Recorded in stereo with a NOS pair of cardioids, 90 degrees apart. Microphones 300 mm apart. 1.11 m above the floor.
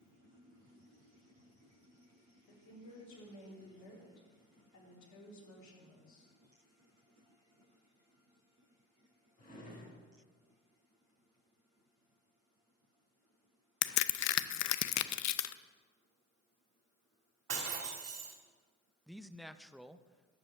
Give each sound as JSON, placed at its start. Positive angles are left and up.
{"t": 2.5, "sound": "a woman speaking", "azimuth_deg": 70, "distance_m": 3.5}
{"t": 9.4, "sound": "a drawer", "azimuth_deg": 30, "distance_m": 5.5}
{"t": 13.8, "sound": "a crack", "azimuth_deg": 65, "distance_m": 0.5}
{"t": 17.5, "sound": "breaking glass", "azimuth_deg": -60, "distance_m": 2.0}
{"t": 19.1, "sound": "a man speaking", "azimuth_deg": 0, "distance_m": 0.6}